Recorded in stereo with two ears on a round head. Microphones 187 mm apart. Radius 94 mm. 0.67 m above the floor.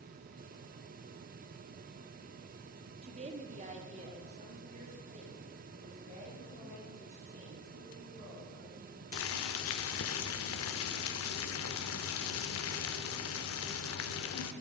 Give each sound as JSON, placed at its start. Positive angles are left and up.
{"t": 3.0, "sound": "a woman speaking", "side_deg": -30, "distance_m": 0.6}
{"t": 9.1, "sound": "boiling", "side_deg": 75, "distance_m": 0.6}